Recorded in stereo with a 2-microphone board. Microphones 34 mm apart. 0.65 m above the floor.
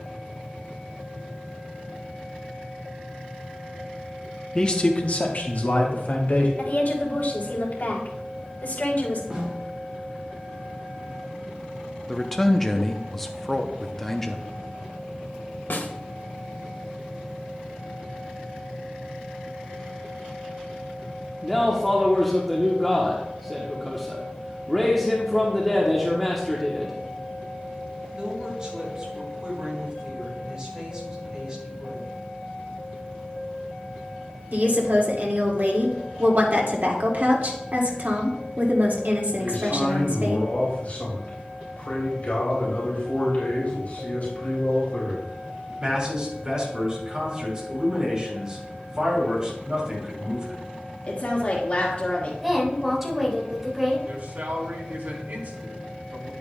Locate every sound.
4.5 s a man speaking: 25° left (ahead or behind), 0.9 m; by 6.5 s 55° left (ahead or behind), 2 m
6.6 s a woman speaking: 65° left (ahead or behind), 2.5 m
9.3 s a snare drum: 25° right (ahead or behind), 4 m
12.1 s a man speaking: 10° left (ahead or behind), 0.6 m
15.7 s a snare drum: 70° left (ahead or behind), 0.8 m
21.4 s a man speaking: 5° left (ahead or behind), 1.0 m
28.1 s a woman speaking: 25° right (ahead or behind), 4.5 m
34.5 s a woman speaking: 60° right (ahead or behind), 1.9 m
39.4 s a man speaking: 50° left (ahead or behind), 3.5 m
45.8 s a man speaking: 25° right (ahead or behind), 3.5 m
51.1 s a woman speaking: 40° left (ahead or behind), 1.6 m
52.4 s a woman speaking: 5° right (ahead or behind), 3 m
54.1 s a man speaking: 70° right (ahead or behind), 2.5 m